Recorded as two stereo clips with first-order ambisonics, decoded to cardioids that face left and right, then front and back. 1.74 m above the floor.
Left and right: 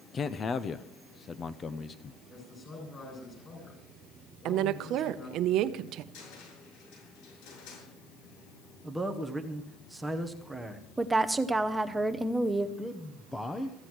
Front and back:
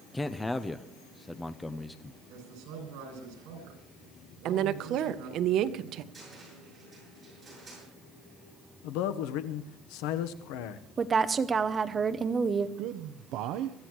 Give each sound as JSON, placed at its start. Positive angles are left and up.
{"t": 0.1, "sound": "a man speaking", "azimuth_deg": 70, "distance_m": 0.6}
{"t": 2.3, "sound": "a man speaking", "azimuth_deg": 160, "distance_m": 8.5}
{"t": 4.5, "sound": "a woman speaking", "azimuth_deg": -130, "distance_m": 0.7}
{"t": 6.1, "sound": "a cupboard door", "azimuth_deg": 100, "distance_m": 8.0}
{"t": 8.8, "sound": "a man speaking", "azimuth_deg": -5, "distance_m": 1.1}
{"t": 11.0, "sound": "a woman speaking", "azimuth_deg": -155, "distance_m": 0.6}
{"t": 12.8, "sound": "a man speaking", "azimuth_deg": 175, "distance_m": 0.7}